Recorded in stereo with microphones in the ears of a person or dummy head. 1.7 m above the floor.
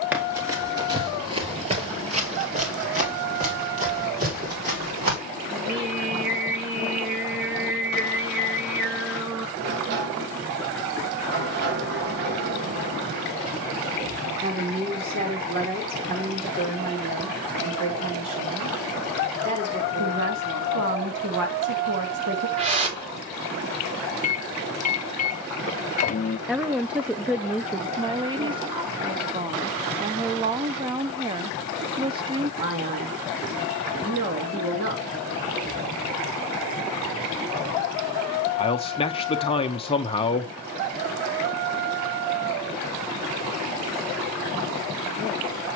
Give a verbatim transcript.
Have a new set of Luddites coming to burn my mill and break my machine. That is what the rest clung to what supports they could. Everyone took it good-natured. My lady's was gone, and her long brown hair was streamed. I am. No, he will not. I'll snatch the time somehow.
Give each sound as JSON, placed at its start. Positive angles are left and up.
{"t": 0.1, "sound": "running footsteps", "side_deg": -10, "distance_m": 1.7}
{"t": 5.5, "sound": "singing", "side_deg": -55, "distance_m": 2.0}
{"t": 9.6, "sound": "a sliding door", "side_deg": -55, "distance_m": 1.4}
{"t": 14.4, "sound": "a woman speaking", "side_deg": -45, "distance_m": 4.0}
{"t": 20.0, "sound": "a woman speaking", "side_deg": -60, "distance_m": 2.5}
{"t": 22.6, "sound": "a whoosh", "side_deg": -35, "distance_m": 4.0}
{"t": 24.2, "sound": "a microwave", "side_deg": 40, "distance_m": 0.7}
{"t": 26.5, "sound": "a woman speaking", "side_deg": -10, "distance_m": 0.5}
{"t": 28.0, "sound": "a woman speaking", "side_deg": -30, "distance_m": 0.7}
{"t": 32.6, "sound": "a man speaking", "side_deg": -35, "distance_m": 2.5}
{"t": 38.6, "sound": "a man speaking", "side_deg": 25, "distance_m": 1.0}